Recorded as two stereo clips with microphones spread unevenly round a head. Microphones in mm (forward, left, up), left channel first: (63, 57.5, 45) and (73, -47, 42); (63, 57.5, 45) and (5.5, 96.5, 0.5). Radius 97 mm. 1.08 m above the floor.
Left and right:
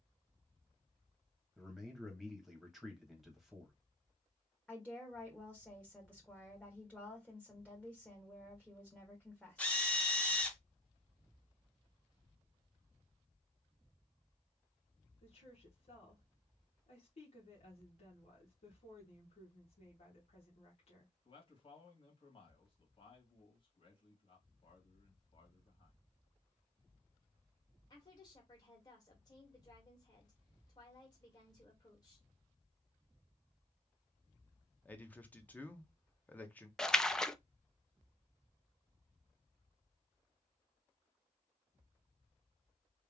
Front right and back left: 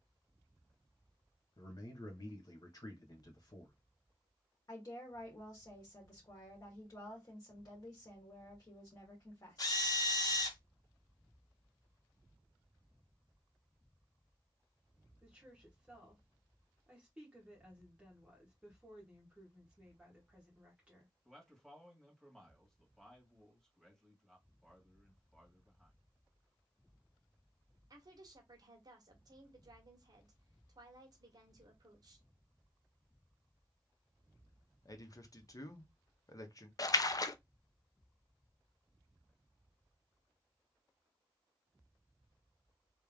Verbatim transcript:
The remainder immediately retreated into the fort. "I dare right well say," said the squire, "that he dwelleth in some deadly sin whereof he was never confessed." The church itself, I speak of it as it then was, before the improvements made by the present rector, who, after following them for miles, the five wolves gradually dropped farther and farther behind. After the shepherd had thus obtained the dragon's head, twilight began to approach. eighteen fifty-two, election.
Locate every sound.
1.6 s a man speaking: 5° left, 1.5 m
4.7 s a woman speaking: 15° left, 1.4 m
9.6 s a drill: 15° left, 1.4 m
15.2 s a woman speaking: 90° left, 1.7 m
21.2 s a man speaking: 55° left, 2 m
27.9 s a woman speaking: 160° left, 1.4 m
34.9 s a man speaking: 20° left, 1.2 m
36.8 s a splash: 10° left, 0.6 m